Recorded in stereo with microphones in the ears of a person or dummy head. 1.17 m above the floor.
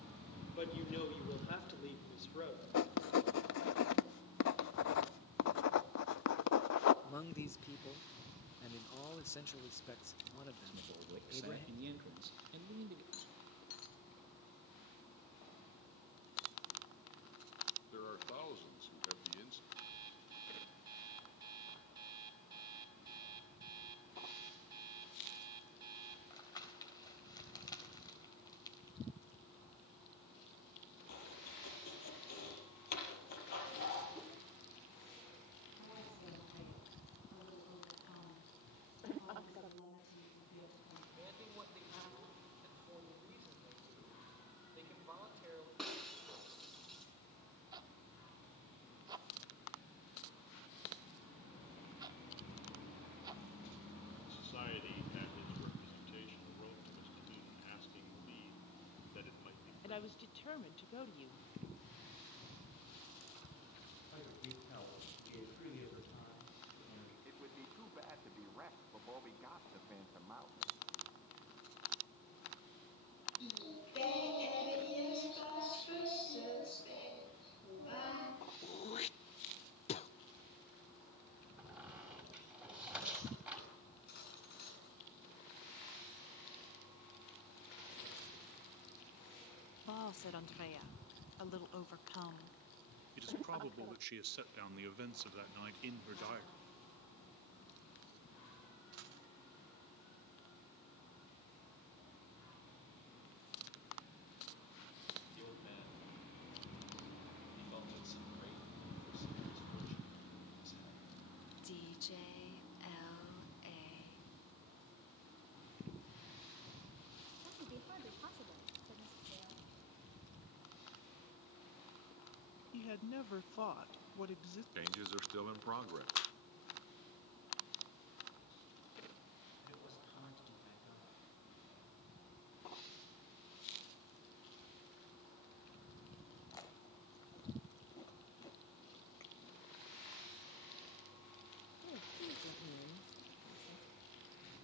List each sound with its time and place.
0.5 s a woman speaking: 40° left (ahead or behind), 3.5 m
2.7 s writing: 65° left (ahead or behind), 0.7 m
7.0 s a man speaking: 10° left (ahead or behind), 0.7 m
10.7 s a man speaking: 50° right (ahead or behind), 1.5 m
13.1 s a rattle: 75° left (ahead or behind), 1.9 m
17.9 s a man speaking: 45° left (ahead or behind), 1.5 m
19.8 s an alarm clock: 25° right (ahead or behind), 6 m
26.3 s crumpling: 25° left (ahead or behind), 3.5 m
31.1 s chopping: 50° left (ahead or behind), 6.5 m
34.1 s a whoosh: 5° right (ahead or behind), 3.5 m
35.8 s a woman speaking: 85° left, 9 m
41.1 s a man speaking: 5° right (ahead or behind), 5.5 m
45.8 s breaking glass: 5° left (ahead or behind), 6 m
47.7 s a zipper: 20° right (ahead or behind), 1.5 m
54.3 s a man speaking: 40° left (ahead or behind), 3.5 m
59.8 s a woman speaking: 35° left (ahead or behind), 1.0 m
64.1 s a man speaking: 50° left (ahead or behind), 8 m
67.2 s a man speaking: 5° right (ahead or behind), 1.7 m
73.4 s singing: 30° left (ahead or behind), 7 m
78.6 s throat clearing: 30° left (ahead or behind), 0.6 m
81.6 s a squeak: centre (ahead or behind), 6 m
83.9 s cutlery clinking: 55° left (ahead or behind), 8 m
89.8 s a woman speaking: 85° left, 0.7 m
93.2 s a man speaking: 55° right (ahead or behind), 1.1 m
98.9 s a dropped coin: 50° right (ahead or behind), 0.8 m
105.3 s a man speaking: 40° left (ahead or behind), 6 m
111.6 s a woman speaking: 75° left (ahead or behind), 1.6 m
117.4 s a woman speaking: 30° right (ahead or behind), 2.5 m
122.7 s a woman speaking: 85° left, 0.6 m
124.8 s a man speaking: 85° right, 1.4 m
126.2 s a clap: 80° left, 0.7 m
129.6 s a man speaking: 65° left (ahead or behind), 8.5 m
136.5 s chewing: 20° left (ahead or behind), 1.6 m
141.8 s a woman speaking: 60° left (ahead or behind), 1.0 m